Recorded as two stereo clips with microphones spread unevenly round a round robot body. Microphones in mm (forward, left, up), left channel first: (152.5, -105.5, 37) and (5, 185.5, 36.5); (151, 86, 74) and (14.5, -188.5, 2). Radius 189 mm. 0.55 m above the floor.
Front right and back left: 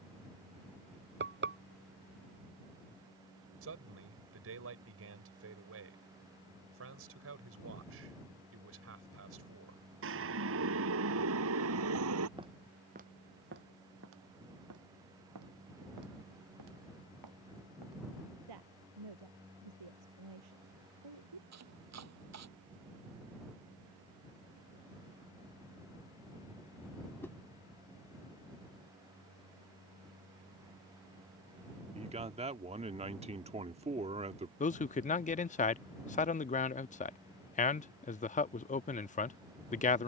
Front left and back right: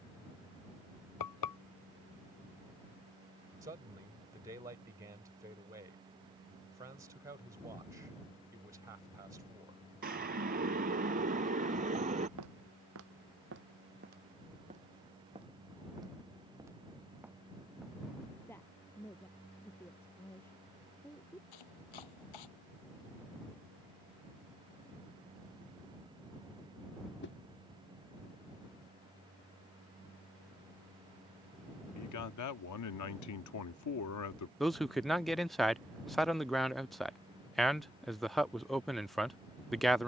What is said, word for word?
Suddenly, the daylight began to fade away. Franz took out his watch. It was half past four. Got that one in nineteen twenty-four at the... Those who could not get inside sat on the ground outside, and, as the hut was open in front, the gathering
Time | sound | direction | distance
1.2 | frying | 60° left | ?
3.6 | a man speaking | 170° left | ?
10.0 | a siren | 175° left | ?
12.4 | footsteps | 165° right | ?
18.5 | a woman speaking | 145° left | ?
21.5 | chopping | 80° left | ?
27.2 | a whoosh | 20° left | ?
31.9 | a man speaking | 55° left | ?
34.6 | a man speaking | 65° right | ?